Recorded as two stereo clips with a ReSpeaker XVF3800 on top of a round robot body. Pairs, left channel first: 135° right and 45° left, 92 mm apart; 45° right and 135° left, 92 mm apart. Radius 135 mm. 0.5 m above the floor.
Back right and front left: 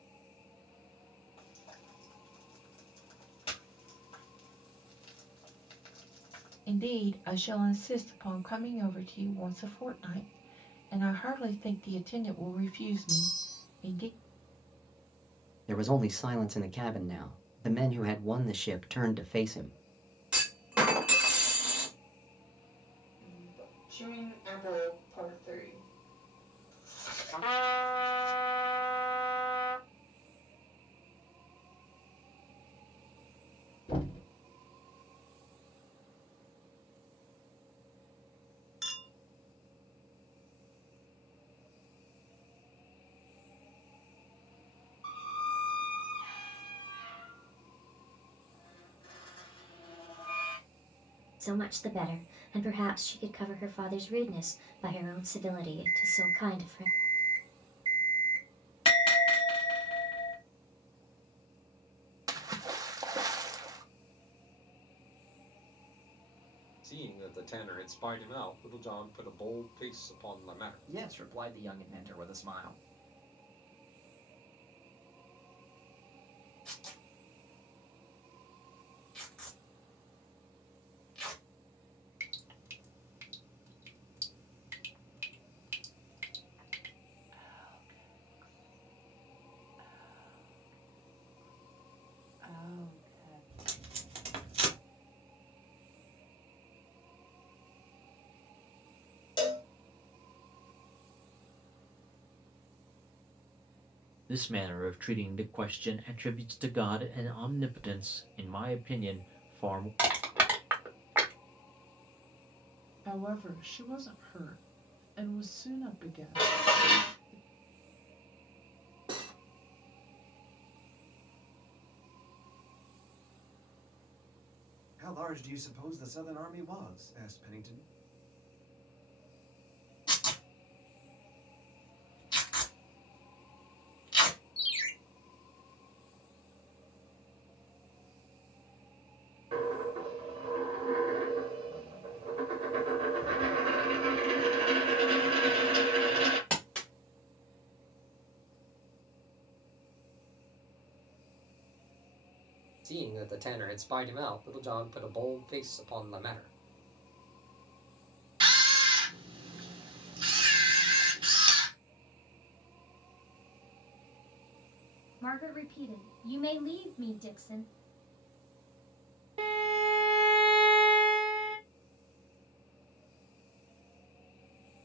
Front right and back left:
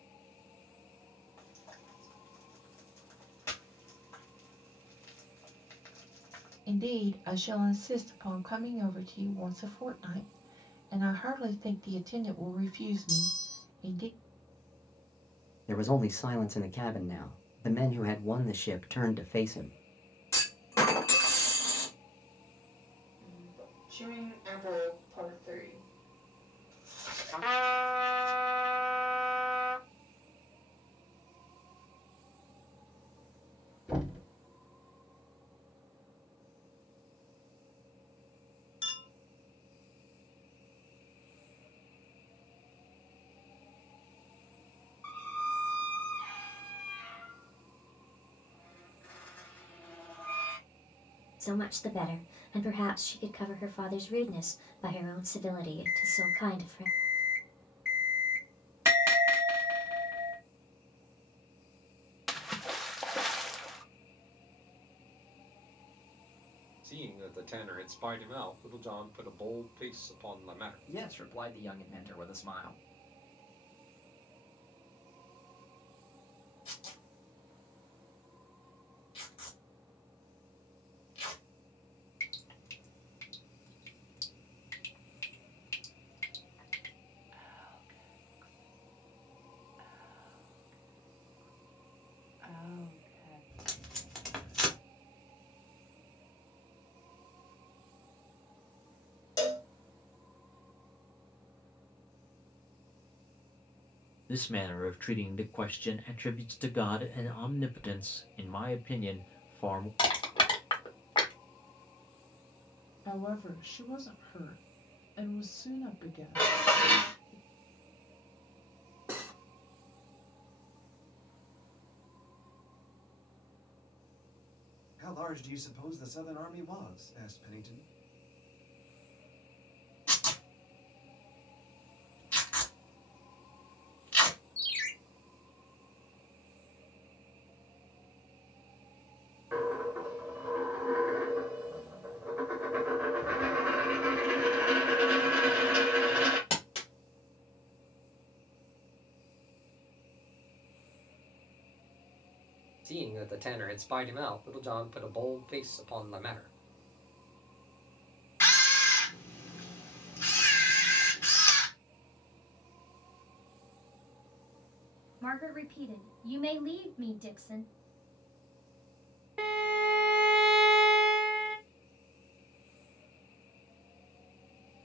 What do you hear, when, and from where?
1.4 s frying: 110° right, 0.8 m
6.7 s a woman speaking: 170° left, 1.1 m
13.1 s a bell: 85° right, 0.9 m
15.7 s a man speaking: 35° right, 0.7 m
20.3 s a clunk: 25° right, 1.5 m
23.2 s chewing: 175° right, 1.6 m
27.3 s a trumpet: 135° right, 0.8 m
33.9 s knocking: 145° right, 1.3 m
38.8 s a clink: 45° right, 0.7 m
45.0 s a squeak: 115° right, 1.0 m
51.4 s a woman speaking: 10° right, 1.3 m
55.9 s an alarm clock: 45° left, 1.0 m
58.9 s a bell: 160° right, 0.7 m
62.3 s a splash: 45° left, 0.6 m
66.8 s a man speaking: 165° right, 1.4 m
70.9 s a man speaking: 5° left, 1.1 m
76.7 s tearing paper: 50° right, 0.9 m
82.2 s dripping: 5° right, 1.5 m
87.3 s whispering: 70° left, 1.3 m
93.5 s tape being pulled: 45° left, 0.7 m
99.4 s a cowbell: 100° right, 0.8 m
104.3 s a man speaking: 5° right, 0.7 m
110.0 s crushing: 25° right, 1.1 m
113.0 s a woman speaking: 35° right, 1.1 m
116.3 s dishes clattering: 115° right, 1.5 m
119.1 s cutlery clinking: 70° left, 1.1 m
125.0 s a man speaking: 10° right, 1.3 m
130.1 s tearing paper: 115° right, 1.8 m
134.6 s a ringtone: 120° right, 0.9 m
139.5 s a dropped coin: 60° left, 0.9 m
146.5 s crumpling: 55° right, 0.9 m
152.8 s a man speaking: 70° left, 1.0 m
158.4 s a camera shutter: 20° left, 0.7 m
165.2 s a woman speaking: 155° right, 1.6 m
169.4 s a violin: 60° left, 0.7 m